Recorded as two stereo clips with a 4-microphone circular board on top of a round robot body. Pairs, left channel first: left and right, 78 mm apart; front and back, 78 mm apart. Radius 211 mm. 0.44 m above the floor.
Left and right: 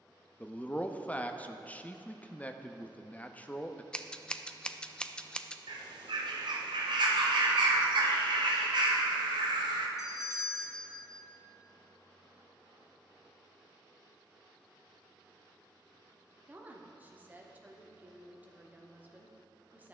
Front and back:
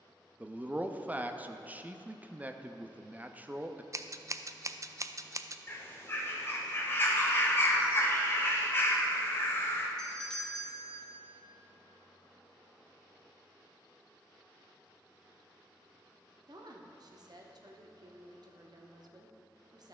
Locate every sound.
0.4 s a man speaking: 135° left, 0.7 m
3.9 s scissors: 165° left, 0.6 m
5.7 s a bird: 65° right, 0.8 m
10.0 s a doorbell: 75° left, 1.4 m
16.5 s a woman speaking: 160° right, 1.2 m